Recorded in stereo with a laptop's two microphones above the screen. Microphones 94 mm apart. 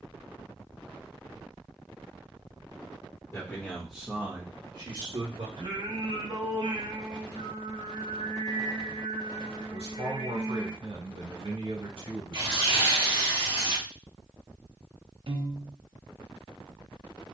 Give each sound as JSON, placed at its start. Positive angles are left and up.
{"t": 3.3, "sound": "a man speaking", "side_deg": 25, "distance_m": 1.8}
{"t": 5.6, "sound": "singing", "side_deg": -60, "distance_m": 1.6}
{"t": 9.7, "sound": "a man speaking", "side_deg": -80, "distance_m": 3.5}
{"t": 12.3, "sound": "tearing paper", "side_deg": -60, "distance_m": 2.5}
{"t": 15.3, "sound": "a piano", "side_deg": -60, "distance_m": 0.9}